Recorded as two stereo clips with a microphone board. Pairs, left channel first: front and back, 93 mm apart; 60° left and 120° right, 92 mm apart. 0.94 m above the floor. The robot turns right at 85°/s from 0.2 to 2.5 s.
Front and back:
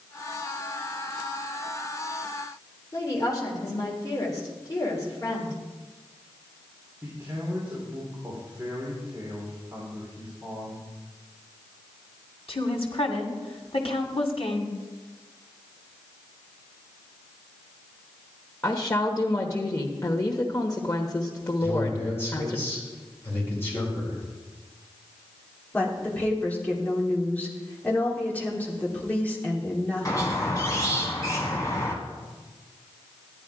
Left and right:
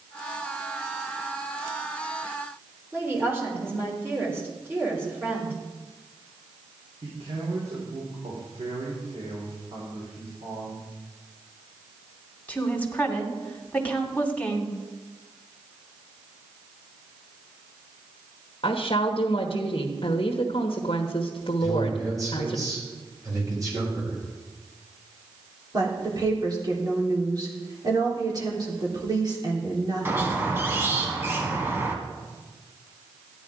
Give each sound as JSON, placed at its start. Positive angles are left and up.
{"t": 2.9, "sound": "a woman speaking", "azimuth_deg": -55, "distance_m": 3.5}
{"t": 7.0, "sound": "a man speaking", "azimuth_deg": -110, "distance_m": 3.5}
{"t": 12.5, "sound": "a woman speaking", "azimuth_deg": -15, "distance_m": 2.5}
{"t": 18.6, "sound": "a woman speaking", "azimuth_deg": 60, "distance_m": 1.2}
{"t": 21.6, "sound": "a man speaking", "azimuth_deg": -65, "distance_m": 5.5}
{"t": 25.7, "sound": "a woman speaking", "azimuth_deg": -75, "distance_m": 3.0}
{"t": 30.1, "sound": "a squeak", "azimuth_deg": -55, "distance_m": 2.0}